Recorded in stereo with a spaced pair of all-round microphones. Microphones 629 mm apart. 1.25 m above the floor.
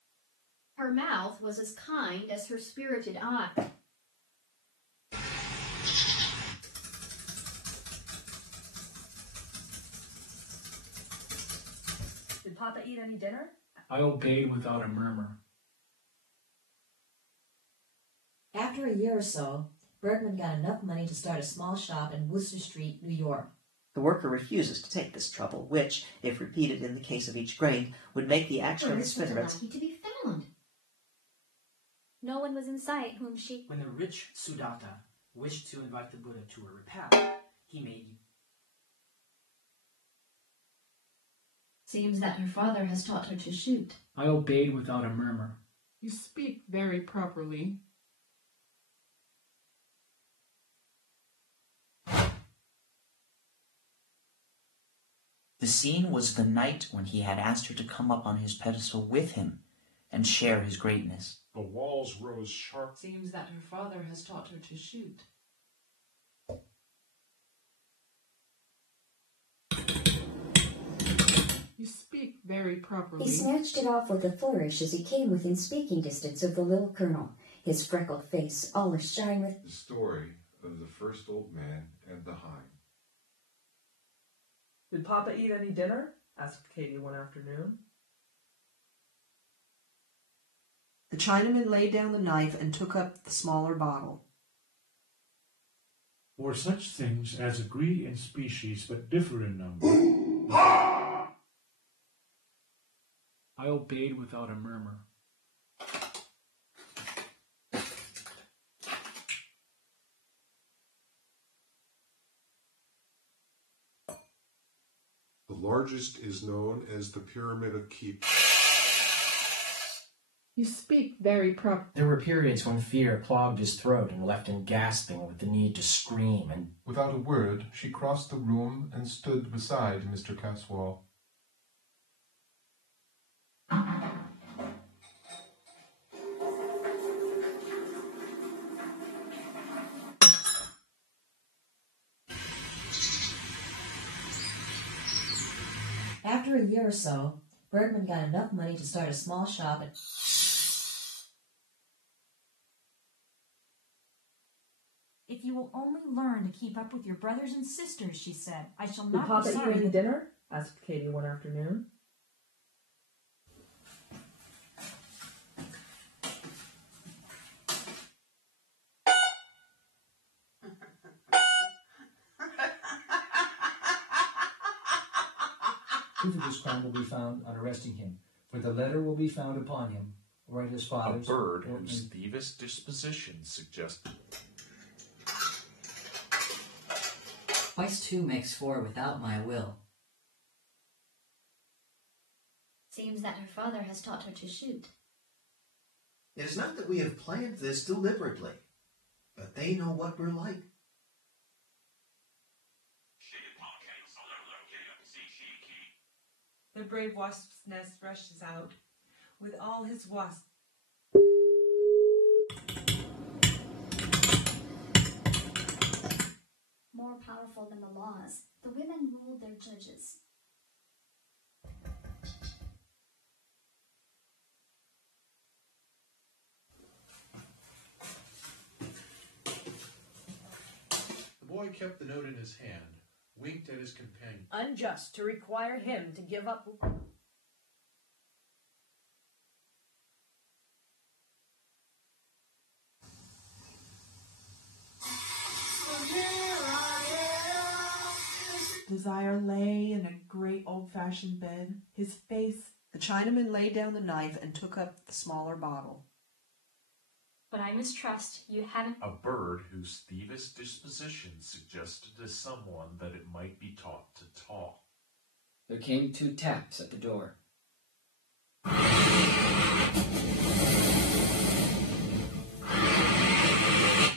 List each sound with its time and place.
0.8 s a woman speaking: 35° left (ahead or behind), 2.5 m; by 3.5 s 10° left (ahead or behind), 1.4 m
3.6 s running footsteps: 10° left (ahead or behind), 1.2 m
5.1 s a bird: 15° left (ahead or behind), 2 m
6.6 s typing on a keyboard: 25° left (ahead or behind), 2.5 m
12.4 s a woman speaking: 75° left (ahead or behind), 1.4 m
13.9 s a man speaking: 60° left (ahead or behind), 1.2 m
18.5 s a woman speaking: 15° right (ahead or behind), 1.6 m
24.0 s a man speaking: 5° right (ahead or behind), 0.7 m
28.6 s a woman speaking: 40° left (ahead or behind), 1.8 m
32.2 s a woman speaking: 5° right (ahead or behind), 0.6 m
33.7 s a man speaking: 30° left (ahead or behind), 1.2 m
37.1 s a snare drum: 55° left (ahead or behind), 1.4 m
41.9 s a woman speaking: 30° left (ahead or behind), 1.6 m
44.2 s a man speaking: 20° left (ahead or behind), 0.5 m
46.0 s a woman speaking: 30° left (ahead or behind), 0.6 m
52.1 s a whoosh: 50° left (ahead or behind), 0.9 m
55.6 s a man speaking: 60° left (ahead or behind), 0.6 m
61.5 s a man speaking: 40° right (ahead or behind), 2.5 m
63.0 s a woman speaking: 40° right (ahead or behind), 1.6 m
66.5 s a drawer: 55° right (ahead or behind), 1.6 m
69.7 s typing on a keyboard: 40° right (ahead or behind), 0.8 m
71.8 s a woman speaking: 30° right (ahead or behind), 0.7 m
73.2 s a woman speaking: 5° left (ahead or behind), 1.4 m
79.6 s a man speaking: 25° left (ahead or behind), 1.8 m
84.9 s a woman speaking: 80° left, 0.8 m
91.1 s a woman speaking: 35° right (ahead or behind), 0.6 m
96.4 s a man speaking: 10° right (ahead or behind), 1.8 m
99.8 s a shout: 5° right (ahead or behind), 2 m
103.6 s a man speaking: 30° right (ahead or behind), 0.5 m
105.8 s footsteps: 30° right (ahead or behind), 1.6 m; by 109.2 s 15° left (ahead or behind), 2 m
109.3 s a finger snap: 35° left (ahead or behind), 1.9 m
114.1 s a clink: 65° left (ahead or behind), 1.0 m
115.5 s a man speaking: 30° right (ahead or behind), 0.7 m
118.2 s sawing: 75° right (ahead or behind), 1.1 m
120.6 s a woman speaking: 70° right (ahead or behind), 0.6 m
122.0 s a man speaking: 40° right (ahead or behind), 1.0 m
126.9 s a man speaking: 65° right (ahead or behind), 1.5 m
133.7 s a running tap: 45° left (ahead or behind), 1.8 m
140.2 s breaking glass: 20° left (ahead or behind), 2 m
142.3 s a bird: 30° left (ahead or behind), 1.5 m
146.2 s a woman speaking: 45° right (ahead or behind), 1.0 m
149.9 s laughter: 35° left (ahead or behind), 2.5 m
155.3 s a woman speaking: 40° left (ahead or behind), 0.5 m
159.1 s a woman speaking: 10° right (ahead or behind), 0.5 m
163.5 s footsteps: 35° right (ahead or behind), 1.6 m; by 168.1 s 30° right (ahead or behind), 2.5 m
169.1 s a doorbell: 35° right (ahead or behind), 1.2 m
170.6 s laughter: 35° right (ahead or behind), 2.5 m
176.2 s a man speaking: 75° left (ahead or behind), 1.6 m
181.1 s a man speaking: 80° right, 0.7 m
184.1 s a dropped coin: 25° right (ahead or behind), 1.4 m
187.8 s a man speaking: 40° right (ahead or behind), 2.5 m
192.9 s a woman speaking: 60° right (ahead or behind), 1.1 m
196.4 s a man speaking: 5° left (ahead or behind), 1.8 m
203.2 s whispering: 25° right (ahead or behind), 1.9 m
206.8 s a woman speaking: 55° left (ahead or behind), 1.3 m
211.2 s an alarm: 5° right (ahead or behind), 1.9 m
212.5 s typing on a keyboard: centre (ahead or behind), 0.6 m
216.9 s a woman speaking: 40° left (ahead or behind), 1.8 m
221.6 s tapping: 60° right (ahead or behind), 0.9 m
226.7 s footsteps: 50° left (ahead or behind), 2 m; by 231.3 s 20° right (ahead or behind), 1.4 m
231.4 s a man speaking: 60° right (ahead or behind), 1.2 m
234.5 s a woman speaking: 55° left (ahead or behind), 0.7 m
236.8 s a thud: 30° left (ahead or behind), 2.5 m
243.0 s singing: 35° left (ahead or behind), 2.5 m
248.9 s a woman speaking: 50° left (ahead or behind), 1.0 m
252.9 s a woman speaking: 45° left (ahead or behind), 0.5 m
257.5 s a woman speaking: 65° left (ahead or behind), 0.9 m
259.0 s a man speaking: 45° left (ahead or behind), 2 m
265.7 s a man speaking: 50° left (ahead or behind), 1.1 m
268.6 s breathing: 60° left (ahead or behind), 0.8 m